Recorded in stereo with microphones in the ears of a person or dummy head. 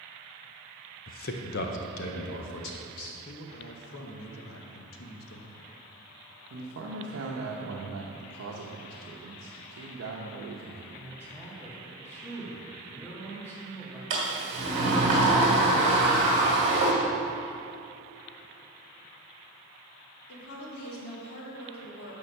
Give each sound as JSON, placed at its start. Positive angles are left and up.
{"t": 1.1, "sound": "a man speaking", "side_deg": 40, "distance_m": 0.6}
{"t": 3.2, "sound": "a man speaking", "side_deg": 80, "distance_m": 1.1}
{"t": 6.5, "sound": "a man speaking", "side_deg": -75, "distance_m": 0.9}
{"t": 10.9, "sound": "a man speaking", "side_deg": 10, "distance_m": 2.0}
{"t": 14.1, "sound": "a sliding door", "side_deg": -45, "distance_m": 2.0}
{"t": 20.3, "sound": "a woman speaking", "side_deg": 65, "distance_m": 2.5}